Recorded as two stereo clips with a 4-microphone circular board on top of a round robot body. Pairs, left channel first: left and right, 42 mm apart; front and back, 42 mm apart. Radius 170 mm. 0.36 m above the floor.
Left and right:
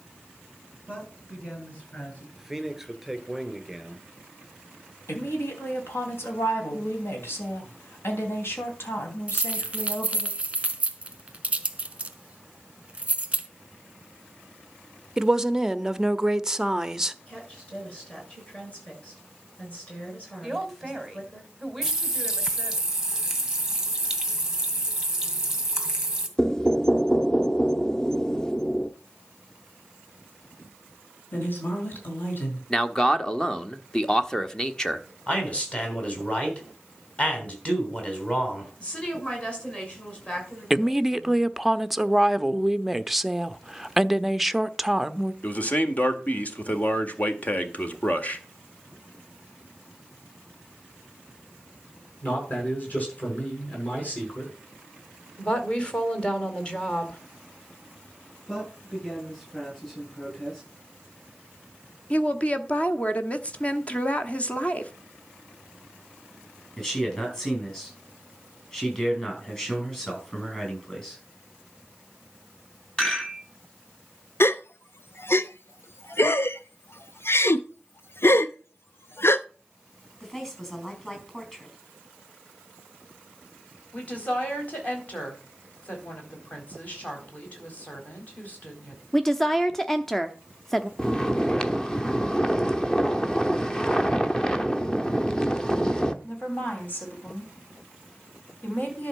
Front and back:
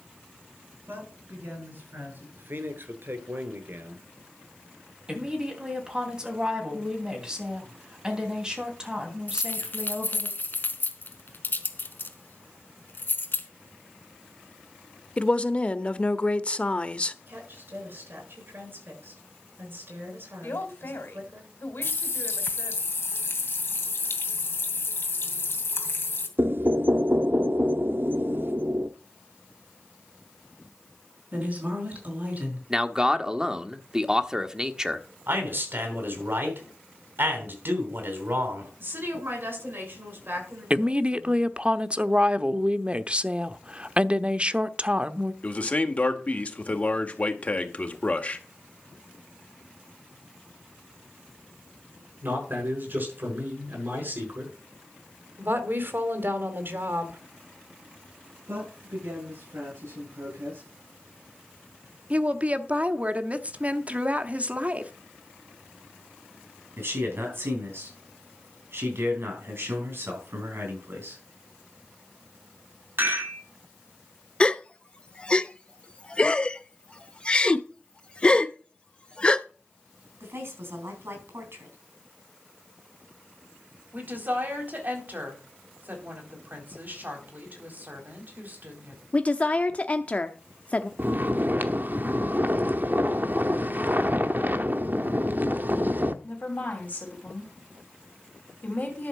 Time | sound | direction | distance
0.9 | a man speaking | 150° left | 9 m
2.4 | a man speaking | 175° right | 2.5 m
5.1 | a woman speaking | 110° left | 3 m
9.3 | keys jangling | 25° right | 1.5 m
15.2 | a woman speaking | 20° right | 1.0 m
17.3 | a woman speaking | 155° left | 8 m
20.4 | a man speaking | 5° left | 3 m
21.8 | a running tap | 10° right | 2 m
26.4 | knocking | 165° left | 0.8 m
31.3 | a woman speaking | 130° left | 5 m
32.7 | a man speaking | 140° left | 1.2 m
35.3 | a man speaking | 155° left | 4 m
38.8 | a woman speaking | 155° left | 6.5 m
40.7 | a woman speaking | 170° right | 0.8 m
45.4 | a man speaking | 45° left | 1.9 m
52.2 | a man speaking | 145° left | 7 m
55.4 | a woman speaking | 155° left | 2 m
58.5 | a man speaking | 175° left | 6.5 m
62.1 | a woman speaking | 140° left | 1.3 m
66.8 | a man speaking | 165° left | 6.5 m
73.0 | a rattle | 165° left | 7.5 m
74.4 | a gasp | 65° left | 0.7 m
80.2 | a woman speaking | 170° left | 4.5 m
83.9 | a woman speaking | 145° left | 4 m
89.1 | a woman speaking | 15° left | 1.0 m
91.0 | snoring | 165° left | 1.1 m
96.2 | a woman speaking | 45° left | 4 m